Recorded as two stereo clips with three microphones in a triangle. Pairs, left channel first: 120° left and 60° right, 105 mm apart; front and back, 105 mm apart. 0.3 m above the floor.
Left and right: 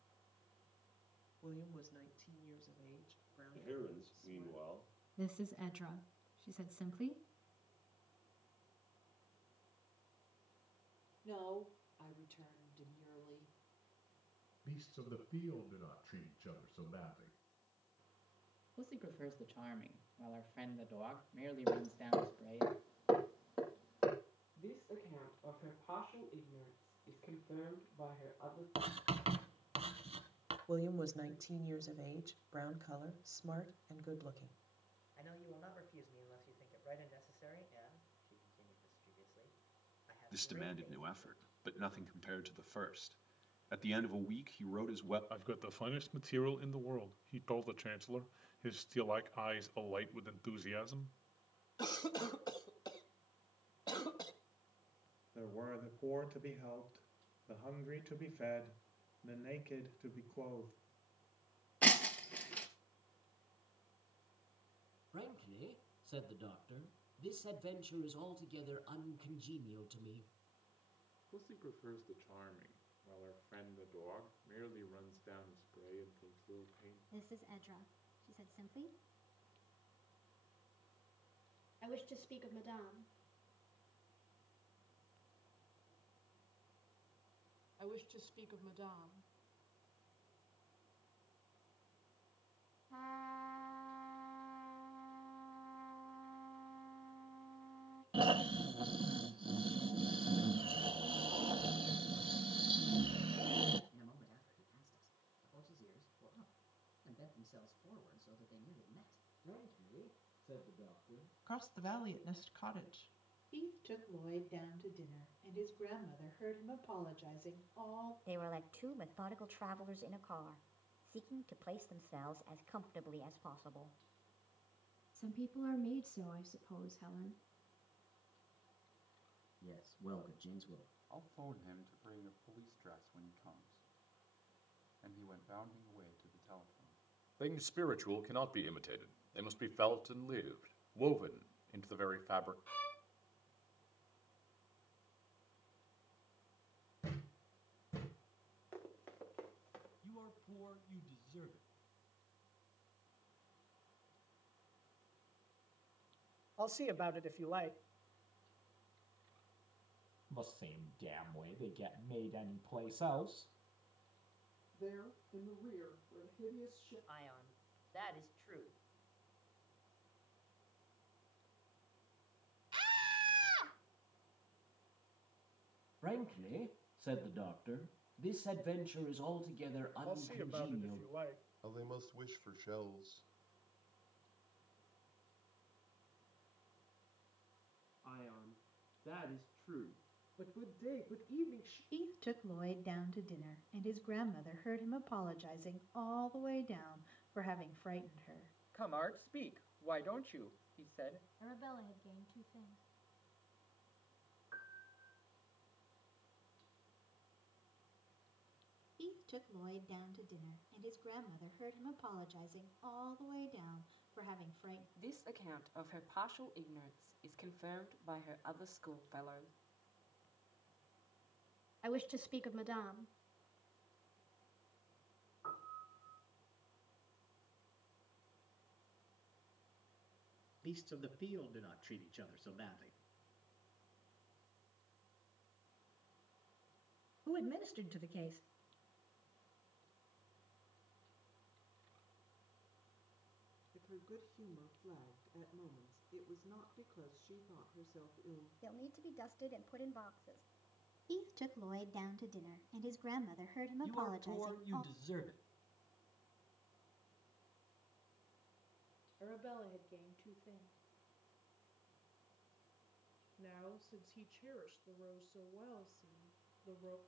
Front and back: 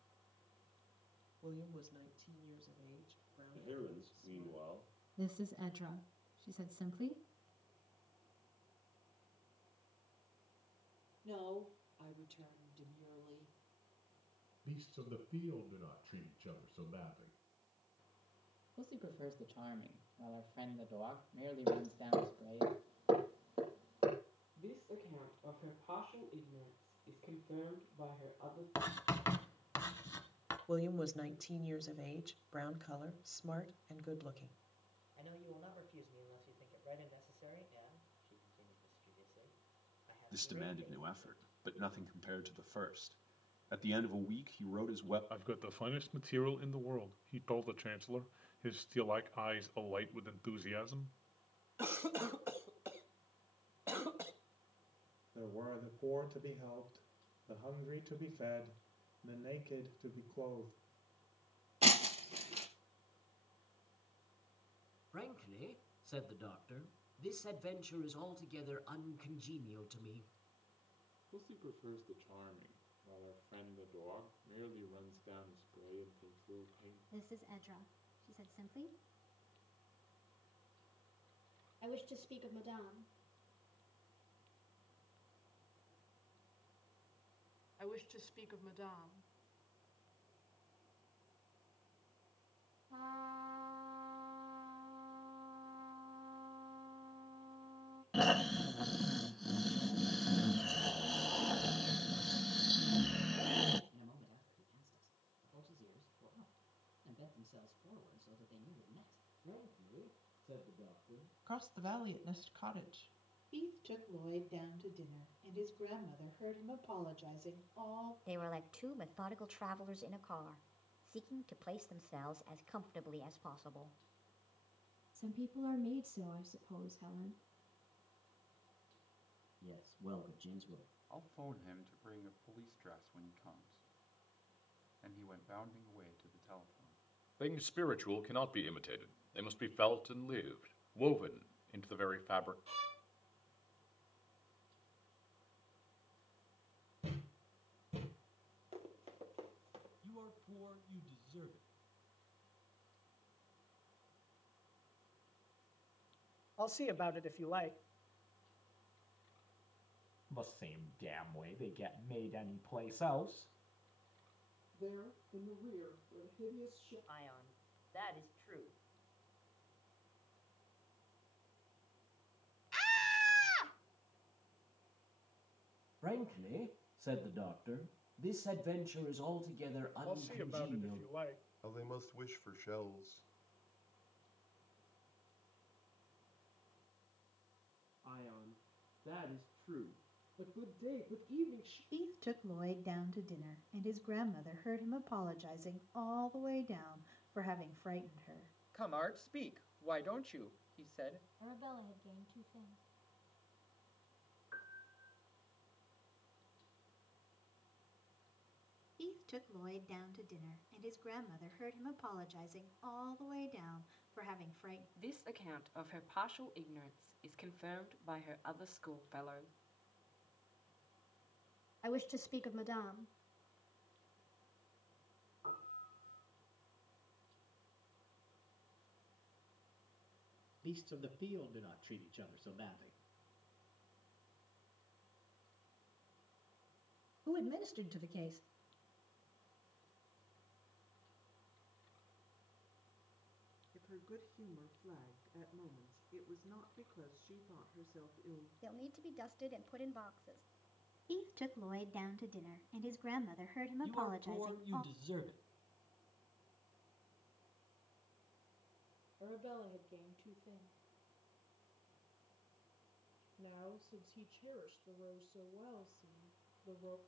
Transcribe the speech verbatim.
William was nineteen years of age. Brown the herons, meanwhile. This is Edra, she said simply. No, I returned demurely. Beasts of the field do not treat each other so badly. Pussy prefers the charming, while our friend the dog merely runs down his prey. This account of her partial ignorance is confirmed by her other... William was nineteen years of age, brown color, smart, and good-looking. I know you will not refuse me unless you think it right and necessary, and, she continued mischievously, I have... This demanded new effort, but nothing compared to the first. At the end of a week, he wrote his well... I've got the finest material in the world, he told the Chancellor, his steel-like eyes alight with enthusiasm. There were the poor to be helped, the hungry to be fed, the naked to be clothed. Frankly, said the doctor, this adventure is altogether uncongenial to me. Pussy prefers the charming, while our friend the dog merely runs down his prey and takes little pain. This is Edra, she said simply. I wish to speak of Madame. I wish to speak of Madame. Themselves forward so that they knew it met. Frankly, said the doctor. Across the valley at Nest Cottage. Heath took Lloyd down to dinner, and his grandmother heard him apologizing all... They were like two methodical travelers in a car, seeking to place themselves as comfortably as possible. Some people are made so, I suppose, Helen. Yes, well, but James will. I'll phone him to bring a police dress when he comes. And he went bounding away to the telephone. Things spiritual cannot be imitated. They must be felt and lived, woven into the very fabric. You are poor, you deserve it. I'll see about it if you like. The same damn way they get made any place else. There, in the rear, where the hideous ship... Ion, that is true. Ah! Frankly, said the doctor, this adventure is altogether uncongenial. I'll see about it if you like. How they must wish for shells. Ion, that is true. But good day, good evening. Heath took Lloyd down to dinner, and his grandmother heard him apologizing all the way down for having frightened her. Come, Art, speak. Why don't you? He said. Arabella had gained too thin. Heath took Lloyd down to dinner, and his grandmother heard him apologizing all the way down for having frightened her. This account of her partial ignorance is confirmed by her other schoolfellows. I wish to speak of Madame. Beasts of the field do not treat each other so badly. Who administered to the case? If her good humor flagged at moments, it was not because she thought herself ill. They'll need to be dusted and put in boxes. Heath took Lloyd down to dinner, and his grandmother heard him you apologizing. You are poor, you all... deserve it. Arabella had gained too thin. Now, since he cherished the rose so well, see, the rope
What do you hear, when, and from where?
1.4 s a woman speaking: 175° right, 2 m; by 4.5 s 155° right, 5.5 m
3.5 s a man speaking: 155° right, 6.5 m
5.2 s a woman speaking: 140° right, 2.5 m
11.2 s a woman speaking: 165° right, 6 m
14.7 s a man speaking: 170° left, 3 m
18.8 s a man speaking: 145° right, 5.5 m
21.7 s hammering: 150° right, 6.5 m
24.6 s a woman speaking: 175° right, 6.5 m
28.8 s writing: 65° right, 1.7 m
30.7 s a woman speaking: 95° right, 1.8 m
35.2 s a man speaking: 175° right, 5.5 m
40.3 s a man speaking: 145° right, 1.4 m
45.3 s a man speaking: 135° right, 0.9 m
51.8 s a cough: 125° left, 1.8 m
55.4 s a man speaking: 140° right, 5 m
61.8 s breaking glass: 165° right, 1.6 m
65.1 s a man speaking: 85° right, 2.5 m
71.3 s a man speaking: 170° right, 3.5 m
77.1 s a woman speaking: 120° right, 2.5 m
81.8 s a woman speaking: 165° right, 5.5 m
87.8 s a woman speaking: 80° right, 1.8 m
92.9 s a trumpet: 160° right, 2 m
98.1 s snoring: 90° right, 0.7 m
103.9 s a man speaking: straight behind, 10 m
109.4 s a man speaking: 170° left, 5 m
111.5 s a woman speaking: 150° left, 1.8 m
113.5 s a woman speaking: 170° right, 7 m
118.3 s a woman speaking: 110° right, 1.0 m
125.2 s a woman speaking: 160° right, 2.5 m
129.6 s a man speaking: 165° left, 3 m
131.1 s a man speaking: 95° right, 1.8 m
137.4 s a man speaking: 60° right, 1.0 m
142.7 s a violin: 165° right, 0.5 m
147.0 s a thud: 175° right, 6 m
148.7 s running footsteps: 165° right, 5 m; by 149.9 s 160° right, 5 m
150.0 s a man speaking: 160° left, 2 m
156.6 s a man speaking: 30° right, 1.0 m
160.3 s a man speaking: 70° right, 1.9 m
164.7 s a woman speaking: 160° right, 8.5 m
167.1 s a man speaking: 40° left, 1.6 m
172.7 s a scream: 85° right, 2 m
176.0 s a man speaking: 130° right, 1.8 m
180.0 s a man speaking: 50° right, 1.4 m
181.6 s a man speaking: 55° right, 1.2 m
188.0 s a man speaking: 155° right, 2.5 m
190.4 s a woman speaking: 170° right, 3 m
191.9 s a woman speaking: straight behind, 1.3 m
198.7 s a woman speaking: 80° left, 1.0 m
201.4 s a woman speaking: 155° left, 2 m
204.5 s a piano: 115° right, 4 m
209.0 s a woman speaking: 95° right, 2.5 m
215.0 s a woman speaking: 100° right, 1.7 m
221.8 s a woman speaking: straight ahead, 1.5 m
225.4 s a piano: straight behind, 10 m
230.6 s a man speaking: 145° right, 4.5 m
237.3 s a woman speaking: 130° right, 3 m
243.7 s a woman speaking: 120° right, 3.5 m
248.6 s a woman speaking: 100° left, 1.1 m
251.1 s a woman speaking: 110° right, 1.8 m
253.8 s a man speaking: 160° left, 2 m
259.2 s a woman speaking: 165° right, 4.5 m
263.4 s a woman speaking: 150° right, 4.5 m